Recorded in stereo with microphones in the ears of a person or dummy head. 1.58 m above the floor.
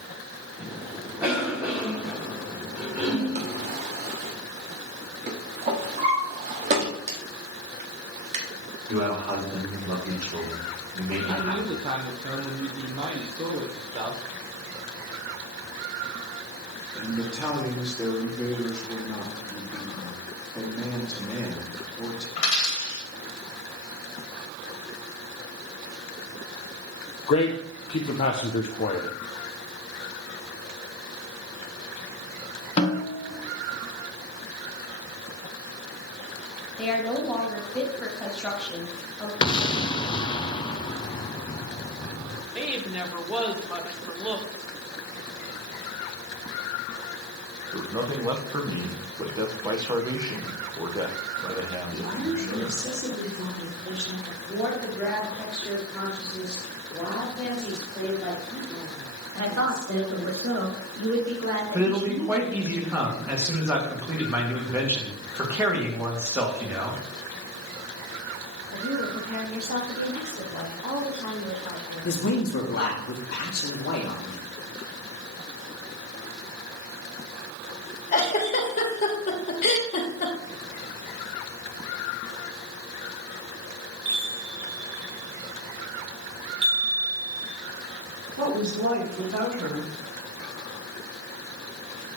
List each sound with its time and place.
0.6 s a cough: 10° right (ahead or behind), 3.5 m
3.4 s a drawer: 45° right (ahead or behind), 1.4 m
8.9 s a man speaking: 45° right (ahead or behind), 5.5 m
11.3 s a man speaking: 35° right (ahead or behind), 1.0 m
16.9 s a man speaking: centre (ahead or behind), 2 m
22.4 s a dropped coin: 45° left (ahead or behind), 2.5 m
27.3 s a man speaking: 35° left (ahead or behind), 0.6 m
32.8 s a snare drum: 35° left (ahead or behind), 1.3 m
36.8 s a woman speaking: 5° left (ahead or behind), 2.5 m
39.4 s an explosion: 25° left (ahead or behind), 0.5 m
42.5 s a woman speaking: 5° right (ahead or behind), 1.5 m
47.7 s a man speaking: 15° right (ahead or behind), 1.3 m
51.9 s a woman speaking: 35° right (ahead or behind), 5 m
54.3 s a woman speaking: centre (ahead or behind), 3 m
59.4 s a woman speaking: 85° right, 3 m
61.7 s a man speaking: 10° right (ahead or behind), 2 m
68.7 s a woman speaking: 55° right (ahead or behind), 3 m
72.0 s a man speaking: 55° left (ahead or behind), 2 m
78.1 s a giggle: 45° left (ahead or behind), 1.7 m
84.0 s a chime: 40° right (ahead or behind), 1.2 m
88.4 s a woman speaking: 75° right (ahead or behind), 3 m